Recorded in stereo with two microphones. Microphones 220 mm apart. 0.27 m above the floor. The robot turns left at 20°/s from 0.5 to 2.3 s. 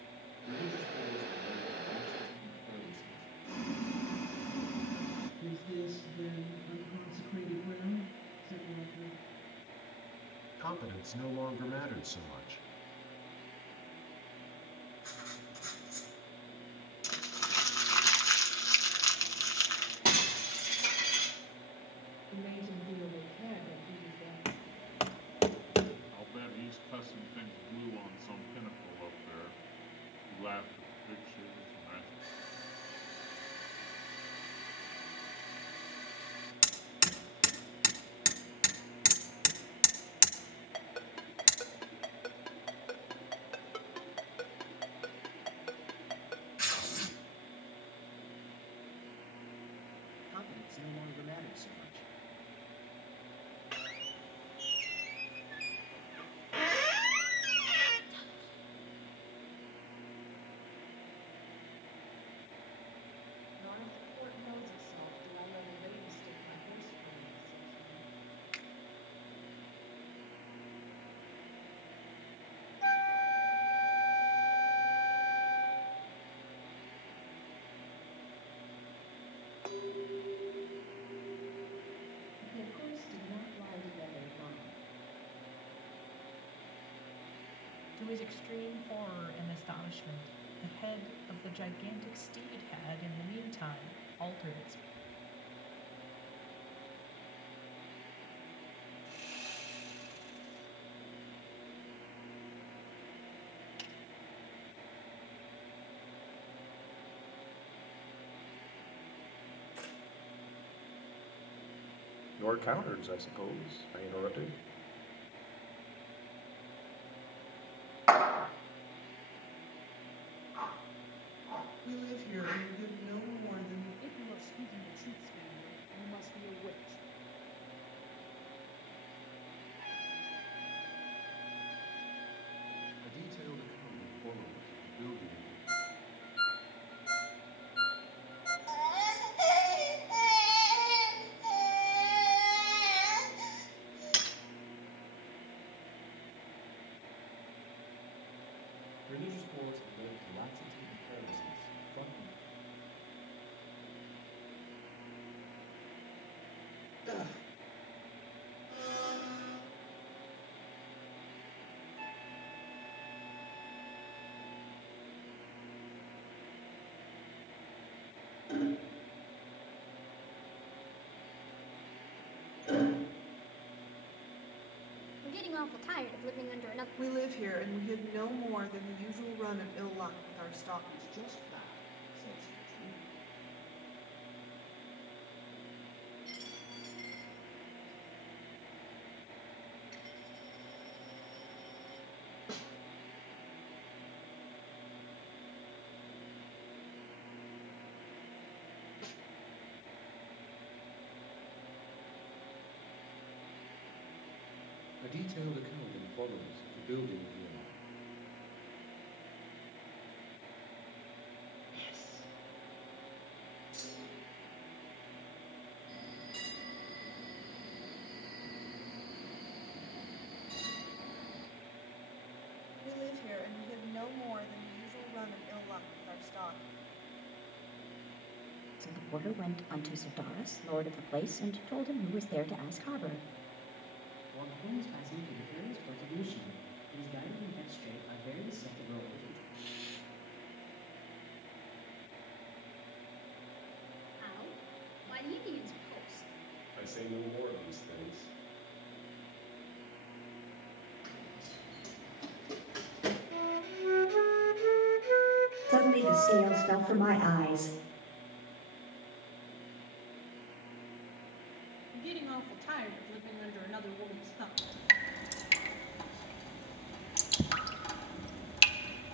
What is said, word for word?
Ele descreve esta ideia da arte in prose. Is this then unconsecrated ground? Said Roger. Competence no longer mattered so much. It made him feel they cared that he was there. I'll bet he's cussing things blue on some pinnacle up there. He laughed at the pictures and I... Competence no longer mattered so much. Not if the court knows itself do I let a lady stick my horse free, said he. The Pecos did not lie together long. To his extreme horror and astonishment, the head of the gigantic steed had, in the meantime, altered its Your counters, I suppose, I interrupted. We live here and do no more than... If you are speaking the truth, Spangler, you must be a witch. A detailed account follows of the building of the... Religious wars had led to laxity and carelessness, front and... We're getting awful tired of living under another... We live here, and we have no more than the usual run of ill luck with our stock. It's just that, said Switchman. A detailed account then follows of the building of the ark. Yes. We live here, and we have no more than the usual run of ill luck with our stock. So the porter went unto Sardaris, lord of the place, and told him who was there to ask harbour. While the queen was passing through the various parts of the machine, it is guided and kept straight by various sets of rollers which... How? By the Indians, of course. I say no more of these things. Suddenly the scales fell from my eyes. I'm getting awful tired of living under another woman's thumb.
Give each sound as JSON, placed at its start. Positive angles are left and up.
{"t": 0.5, "sound": "a man speaking", "azimuth_deg": -115, "distance_m": 6.0}
{"t": 3.4, "sound": "boiling", "side_deg": 10, "distance_m": 1.3}
{"t": 5.4, "sound": "a woman speaking", "side_deg": -60, "distance_m": 5.5}
{"t": 10.6, "sound": "a man speaking", "side_deg": 10, "distance_m": 1.6}
{"t": 15.0, "sound": "writing", "side_deg": 15, "distance_m": 2.5}
{"t": 17.0, "sound": "crumpling", "side_deg": 15, "distance_m": 0.9}
{"t": 20.1, "sound": "breaking glass", "side_deg": -40, "distance_m": 4.0}
{"t": 22.3, "sound": "a woman speaking", "side_deg": -15, "distance_m": 5.0}
{"t": 24.4, "sound": "knocking", "side_deg": 30, "distance_m": 0.7}
{"t": 26.1, "sound": "a man speaking", "side_deg": 5, "distance_m": 1.8}
{"t": 32.2, "sound": "crushing", "side_deg": 25, "distance_m": 1.9}
{"t": 36.6, "sound": "hammering", "side_deg": 40, "distance_m": 1.3}
{"t": 40.7, "sound": "a ringtone", "side_deg": 0, "distance_m": 1.5}
{"t": 46.6, "sound": "tearing paper", "side_deg": 40, "distance_m": 2.0}
{"t": 50.3, "sound": "a man speaking", "side_deg": -25, "distance_m": 1.6}
{"t": 53.7, "sound": "a squeak", "side_deg": 5, "distance_m": 0.7}
{"t": 58.1, "sound": "whispering", "side_deg": 10, "distance_m": 5.5}
{"t": 63.6, "sound": "a woman speaking", "side_deg": -55, "distance_m": 3.0}
{"t": 68.5, "sound": "a finger snap", "side_deg": 5, "distance_m": 1.2}
{"t": 72.8, "sound": "a flute", "side_deg": 15, "distance_m": 0.8}
{"t": 79.7, "sound": "a clink", "side_deg": -40, "distance_m": 0.8}
{"t": 82.4, "sound": "a woman speaking", "side_deg": 0, "distance_m": 3.5}
{"t": 88.0, "sound": "a woman speaking", "side_deg": 25, "distance_m": 1.2}
{"t": 94.9, "sound": "a bird", "side_deg": -35, "distance_m": 2.5}
{"t": 99.0, "sound": "sawing", "side_deg": 30, "distance_m": 2.0}
{"t": 103.8, "sound": "a finger snap", "side_deg": 25, "distance_m": 2.5}
{"t": 109.8, "sound": "a camera shutter", "side_deg": -10, "distance_m": 7.5}
{"t": 112.4, "sound": "a man speaking", "side_deg": 25, "distance_m": 1.1}
{"t": 118.1, "sound": "a clap", "side_deg": -15, "distance_m": 1.8}
{"t": 120.5, "sound": "a whoosh", "side_deg": 0, "distance_m": 2.0}
{"t": 121.8, "sound": "a woman speaking", "side_deg": -60, "distance_m": 5.0}
{"t": 124.0, "sound": "a woman speaking", "side_deg": 35, "distance_m": 1.3}
{"t": 129.8, "sound": "a trumpet", "side_deg": -40, "distance_m": 3.0}
{"t": 133.0, "sound": "a man speaking", "side_deg": -15, "distance_m": 4.0}
{"t": 135.7, "sound": "a ringtone", "side_deg": 20, "distance_m": 1.4}
{"t": 138.7, "sound": "a baby crying", "side_deg": 25, "distance_m": 4.5}
{"t": 144.1, "sound": "breaking glass", "side_deg": -65, "distance_m": 4.5}
{"t": 149.1, "sound": "a man speaking", "side_deg": -45, "distance_m": 2.5}
{"t": 151.3, "sound": "a piano", "side_deg": -60, "distance_m": 3.5}
{"t": 157.1, "sound": "a gasp", "side_deg": 20, "distance_m": 2.5}
{"t": 158.7, "sound": "a blender", "side_deg": -45, "distance_m": 8.0}
{"t": 162.0, "sound": "a flute", "side_deg": 15, "distance_m": 2.5}
{"t": 168.5, "sound": "hammering", "side_deg": 20, "distance_m": 3.5}
{"t": 175.2, "sound": "a woman speaking", "side_deg": 5, "distance_m": 1.5}
{"t": 177.0, "sound": "a woman speaking", "side_deg": -5, "distance_m": 3.0}
{"t": 180.9, "sound": "a man speaking", "side_deg": -20, "distance_m": 8.5}
{"t": 186.2, "sound": "a dropped coin", "side_deg": -20, "distance_m": 6.5}
{"t": 192.5, "sound": "a snare drum", "side_deg": -20, "distance_m": 6.5}
{"t": 199.0, "sound": "a snare drum", "side_deg": 40, "distance_m": 1.4}
{"t": 205.0, "sound": "a man speaking", "side_deg": -40, "distance_m": 2.0}
{"t": 211.7, "sound": "whispering", "side_deg": -65, "distance_m": 5.0}
{"t": 213.7, "sound": "a clunk", "side_deg": -40, "distance_m": 8.5}
{"t": 215.9, "sound": "a bell", "side_deg": -25, "distance_m": 3.5}
{"t": 222.8, "sound": "a woman speaking", "side_deg": -15, "distance_m": 1.6}
{"t": 228.8, "sound": "a woman speaking", "side_deg": 5, "distance_m": 0.9}
{"t": 234.3, "sound": "a man speaking", "side_deg": -35, "distance_m": 7.5}
{"t": 239.5, "sound": "a hiss", "side_deg": -45, "distance_m": 5.5}
{"t": 244.2, "sound": "a woman speaking", "side_deg": -45, "distance_m": 3.5}
{"t": 246.8, "sound": "a man speaking", "side_deg": -45, "distance_m": 2.5}
{"t": 251.0, "sound": "running footsteps", "side_deg": -20, "distance_m": 7.5}
{"t": 253.3, "sound": "a flute", "side_deg": -50, "distance_m": 0.6}
{"t": 255.7, "sound": "a woman speaking", "side_deg": -50, "distance_m": 3.0}
{"t": 261.9, "sound": "a woman speaking", "side_deg": -35, "distance_m": 7.5}
{"t": 264.6, "sound": "dripping", "side_deg": 25, "distance_m": 0.7}